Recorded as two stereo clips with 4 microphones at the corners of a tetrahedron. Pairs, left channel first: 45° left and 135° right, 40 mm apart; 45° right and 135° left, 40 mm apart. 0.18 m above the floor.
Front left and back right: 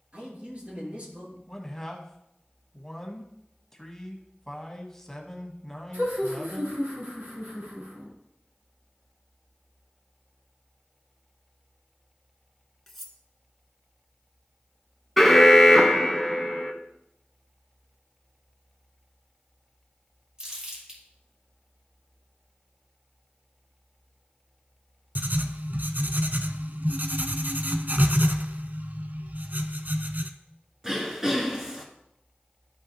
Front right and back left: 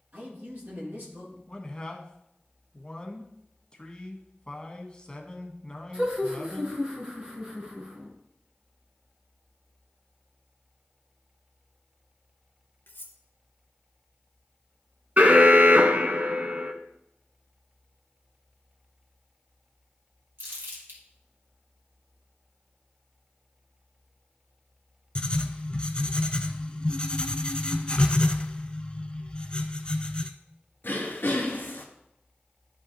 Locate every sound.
0.1 s a man speaking: 170° left, 3.5 m
1.5 s a man speaking: 25° right, 1.1 m
5.9 s laughter: 165° right, 4.5 m
12.9 s cutlery clinking: 40° right, 1.2 m
15.2 s an alarm: 135° left, 1.0 m
20.4 s crumpling: 160° left, 3.5 m
25.1 s writing: 105° right, 0.6 m
30.8 s throat clearing: 60° right, 1.5 m